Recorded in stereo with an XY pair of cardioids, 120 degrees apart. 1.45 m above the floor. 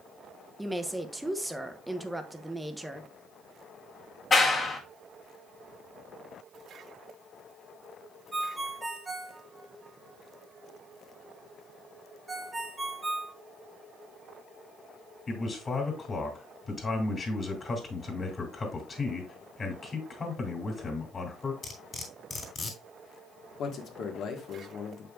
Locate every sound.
0.6 s a woman speaking: 10° right, 1.0 m
4.3 s a clap: 30° left, 1.8 m
8.3 s a ringtone: 20° right, 1.2 m
15.3 s a man speaking: 30° left, 3 m
21.6 s cutlery clinking: 30° left, 3 m
23.6 s a man speaking: 55° left, 1.6 m